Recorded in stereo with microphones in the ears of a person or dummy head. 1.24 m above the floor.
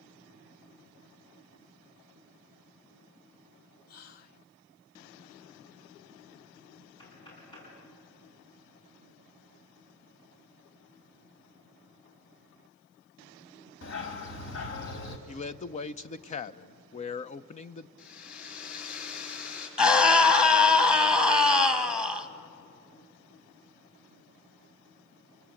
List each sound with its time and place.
3.9 s whispering: 55° left (ahead or behind), 0.9 m
7.0 s knocking: 20° left (ahead or behind), 7.5 m
13.8 s a dog barking: 60° left (ahead or behind), 2 m
15.3 s a man speaking: 35° left (ahead or behind), 0.6 m
18.0 s a hair dryer: 80° left, 8.5 m
19.8 s a scream: 25° left (ahead or behind), 1.3 m